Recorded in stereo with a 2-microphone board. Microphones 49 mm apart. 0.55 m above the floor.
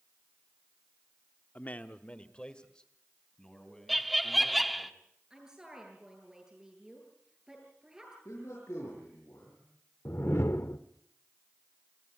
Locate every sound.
1.6 s a man speaking: 35° left (ahead or behind), 0.8 m; by 4.9 s 10° left (ahead or behind), 5.5 m
3.9 s laughter: centre (ahead or behind), 0.9 m
5.3 s a woman speaking: 10° right (ahead or behind), 9.5 m
8.2 s a man speaking: 60° left (ahead or behind), 9 m
10.1 s a whoosh: 65° left (ahead or behind), 0.9 m